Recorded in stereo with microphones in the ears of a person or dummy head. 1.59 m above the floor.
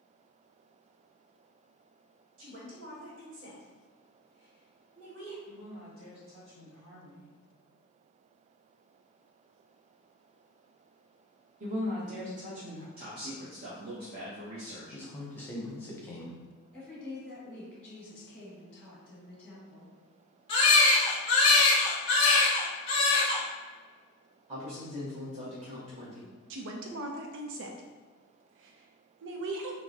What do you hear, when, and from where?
2.4 s a woman speaking: 75° right (ahead or behind), 1.6 m
5.5 s a woman speaking: 35° right (ahead or behind), 1.5 m
11.6 s a woman speaking: 40° right (ahead or behind), 0.9 m
13.0 s a man speaking: 50° right (ahead or behind), 0.6 m
14.9 s a man speaking: 10° left (ahead or behind), 0.7 m
16.7 s a woman speaking: 15° left (ahead or behind), 2.0 m
20.5 s a baby crying: 35° left (ahead or behind), 1.2 m
24.5 s a man speaking: 40° right (ahead or behind), 1.7 m
26.5 s a woman speaking: 70° right (ahead or behind), 0.6 m